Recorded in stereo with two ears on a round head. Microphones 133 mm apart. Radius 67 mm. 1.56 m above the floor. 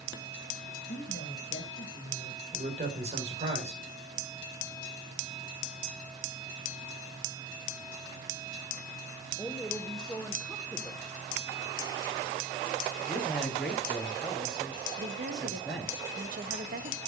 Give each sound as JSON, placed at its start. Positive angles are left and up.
{"t": 0.9, "sound": "a woman speaking", "side_deg": 65, "distance_m": 2.0}
{"t": 2.5, "sound": "a man speaking", "side_deg": -45, "distance_m": 5.0}
{"t": 9.4, "sound": "a woman speaking", "side_deg": 5, "distance_m": 1.6}
{"t": 13.1, "sound": "a man speaking", "side_deg": 5, "distance_m": 3.5}
{"t": 15.0, "sound": "a woman speaking", "side_deg": -60, "distance_m": 1.9}